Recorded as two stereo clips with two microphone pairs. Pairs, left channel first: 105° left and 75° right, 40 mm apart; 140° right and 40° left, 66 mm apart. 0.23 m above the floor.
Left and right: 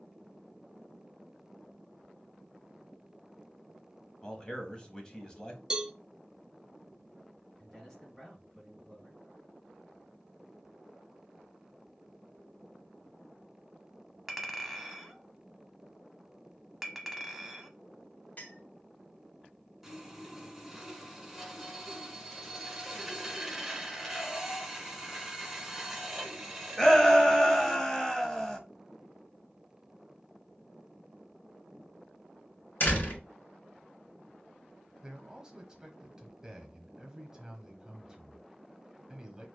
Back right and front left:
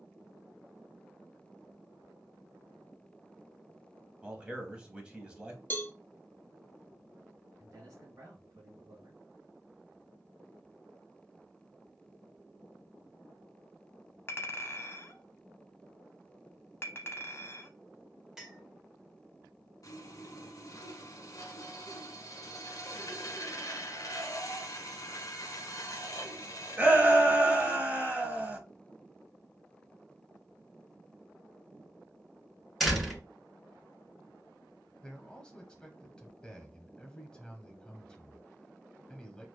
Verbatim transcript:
All errors which he is like. And Denniston Brown putting the over. They are also expected to beg in every town they come to. Any lick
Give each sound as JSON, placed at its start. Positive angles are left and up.
{"t": 4.2, "sound": "a man speaking", "azimuth_deg": 85, "distance_m": 0.9}
{"t": 5.7, "sound": "a cowbell", "azimuth_deg": -130, "distance_m": 0.6}
{"t": 7.6, "sound": "a man speaking", "azimuth_deg": 20, "distance_m": 2.5}
{"t": 14.3, "sound": "a clink", "azimuth_deg": -160, "distance_m": 0.7}
{"t": 18.4, "sound": "a clink", "azimuth_deg": 115, "distance_m": 1.2}
{"t": 19.8, "sound": "sawing", "azimuth_deg": -165, "distance_m": 1.0}
{"t": 26.8, "sound": "a shout", "azimuth_deg": 45, "distance_m": 1.0}
{"t": 32.8, "sound": "a door slam", "azimuth_deg": 130, "distance_m": 2.0}
{"t": 35.0, "sound": "a man speaking", "azimuth_deg": -95, "distance_m": 0.9}